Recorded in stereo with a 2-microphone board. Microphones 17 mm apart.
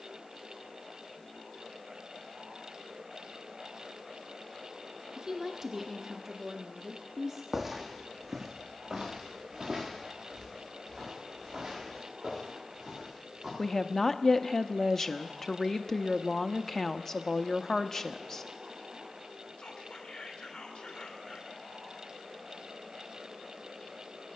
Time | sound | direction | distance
5.2 | a woman speaking | 15° right (ahead or behind) | 1.1 m
7.5 | footsteps | 10° right (ahead or behind) | 1.6 m
13.6 | a woman speaking | 20° left (ahead or behind) | 0.7 m
19.6 | whispering | 70° left (ahead or behind) | 2 m